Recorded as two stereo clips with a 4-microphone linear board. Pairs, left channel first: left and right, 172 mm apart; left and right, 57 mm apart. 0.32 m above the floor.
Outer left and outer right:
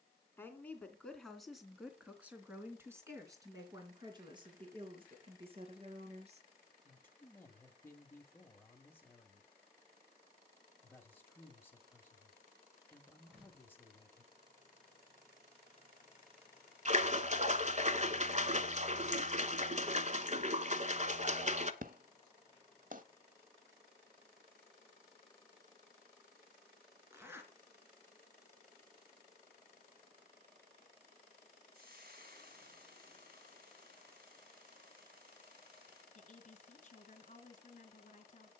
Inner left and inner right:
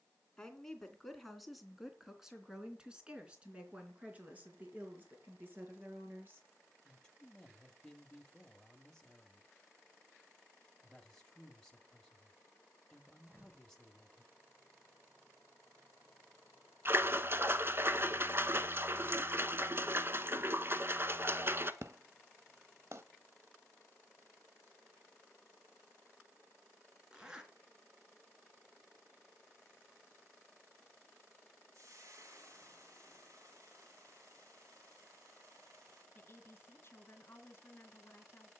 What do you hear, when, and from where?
0.4 s a woman speaking: 10° left (ahead or behind), 3 m; by 6.5 s 40° right (ahead or behind), 4.5 m
6.8 s a man speaking: 10° left (ahead or behind), 1.5 m
13.2 s a thud: 30° right (ahead or behind), 3.5 m
16.9 s a splash: 40° right (ahead or behind), 0.8 m
21.8 s an explosion: 50° right (ahead or behind), 0.7 m
27.1 s a zipper: 15° right (ahead or behind), 2 m
31.7 s frying: 65° right (ahead or behind), 2.5 m
36.1 s a woman speaking: 45° left (ahead or behind), 2.5 m